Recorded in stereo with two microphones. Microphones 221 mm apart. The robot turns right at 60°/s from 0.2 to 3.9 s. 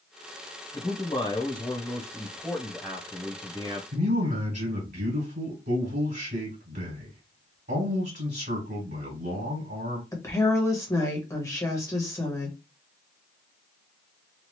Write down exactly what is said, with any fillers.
The Hopi Mile is one of the most important affluents of the Amazon. Can you imagine a beautiful oval-shaped bay, almost encircled by a long arm? A perilous night on Shasta's summit.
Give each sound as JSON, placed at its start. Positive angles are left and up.
{"t": 0.7, "sound": "a man speaking", "side_deg": 20, "distance_m": 0.9}
{"t": 3.9, "sound": "a man speaking", "side_deg": -50, "distance_m": 2.0}
{"t": 10.1, "sound": "a woman speaking", "side_deg": 15, "distance_m": 1.1}